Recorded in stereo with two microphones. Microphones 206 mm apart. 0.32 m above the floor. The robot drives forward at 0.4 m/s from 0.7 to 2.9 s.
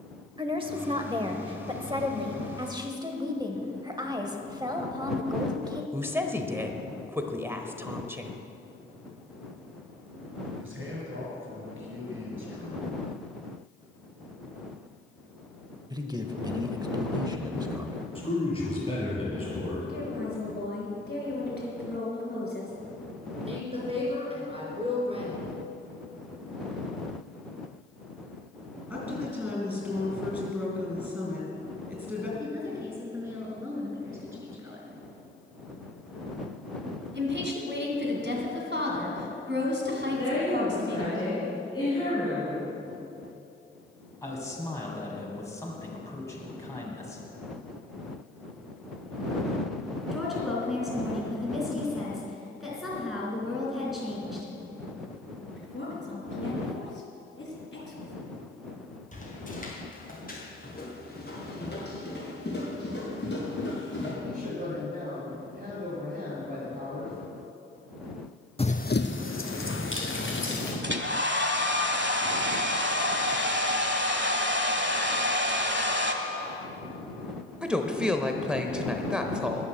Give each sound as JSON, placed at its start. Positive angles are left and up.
{"t": 0.4, "sound": "a woman speaking", "side_deg": -25, "distance_m": 1.1}
{"t": 5.9, "sound": "a woman speaking", "side_deg": -10, "distance_m": 1.1}
{"t": 10.6, "sound": "a man speaking", "side_deg": -70, "distance_m": 5.0}
{"t": 15.9, "sound": "a man speaking", "side_deg": -20, "distance_m": 0.9}
{"t": 18.1, "sound": "a man speaking", "side_deg": 25, "distance_m": 5.5}
{"t": 19.9, "sound": "a woman speaking", "side_deg": 50, "distance_m": 4.5}
{"t": 23.4, "sound": "a woman speaking", "side_deg": -25, "distance_m": 4.5}
{"t": 28.9, "sound": "a woman speaking", "side_deg": -10, "distance_m": 4.5}
{"t": 32.4, "sound": "a woman speaking", "side_deg": -15, "distance_m": 5.5}
{"t": 37.1, "sound": "a woman speaking", "side_deg": -60, "distance_m": 2.5}
{"t": 40.2, "sound": "a woman speaking", "side_deg": 20, "distance_m": 4.5}
{"t": 44.2, "sound": "a man speaking", "side_deg": 15, "distance_m": 1.9}
{"t": 50.1, "sound": "a woman speaking", "side_deg": 0, "distance_m": 4.0}
{"t": 55.4, "sound": "a woman speaking", "side_deg": 60, "distance_m": 4.0}
{"t": 59.1, "sound": "footsteps", "side_deg": 35, "distance_m": 3.5}
{"t": 64.2, "sound": "a man speaking", "side_deg": -40, "distance_m": 2.5}
{"t": 68.6, "sound": "running footsteps", "side_deg": 25, "distance_m": 1.0}
{"t": 70.8, "sound": "a hair dryer", "side_deg": -60, "distance_m": 1.1}
{"t": 77.6, "sound": "a woman speaking", "side_deg": -5, "distance_m": 0.9}